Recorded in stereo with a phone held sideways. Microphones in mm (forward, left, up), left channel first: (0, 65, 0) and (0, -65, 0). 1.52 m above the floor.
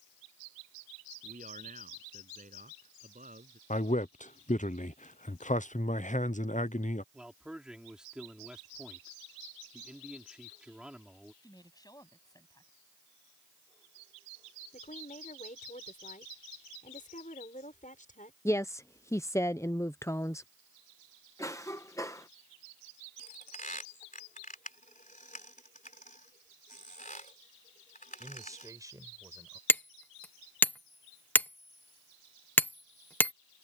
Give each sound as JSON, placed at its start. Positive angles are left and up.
{"t": 1.2, "sound": "a man speaking", "side_deg": -85}
{"t": 3.7, "sound": "a man speaking", "side_deg": 70}
{"t": 7.1, "sound": "a man speaking", "side_deg": -5}
{"t": 11.4, "sound": "a woman speaking", "side_deg": 30}
{"t": 14.7, "sound": "a woman speaking", "side_deg": 90}
{"t": 18.4, "sound": "a woman speaking", "side_deg": 20}
{"t": 21.4, "sound": "a cough", "side_deg": 25}
{"t": 23.2, "sound": "a squeak", "side_deg": 85}
{"t": 28.2, "sound": "a man speaking", "side_deg": -25}
{"t": 29.7, "sound": "hammering", "side_deg": 15}